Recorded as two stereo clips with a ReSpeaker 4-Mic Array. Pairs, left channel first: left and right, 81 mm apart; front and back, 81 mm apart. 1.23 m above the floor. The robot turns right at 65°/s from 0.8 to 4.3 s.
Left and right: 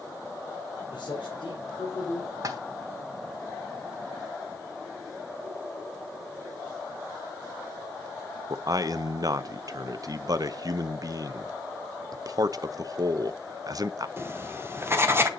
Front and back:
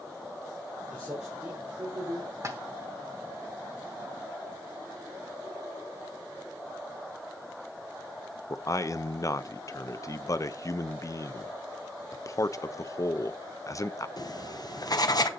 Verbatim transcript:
For I am not eternity, but a human being, a part of the whole, as an apple.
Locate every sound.
0.9 s a man speaking: 75° left, 4.5 m; by 2.3 s 165° left, 4.5 m
2.4 s a splash: 135° right, 1.7 m; by 2.6 s 125° right, 1.7 m
8.5 s a man speaking: 50° right, 0.7 m
14.2 s writing: 35° right, 0.9 m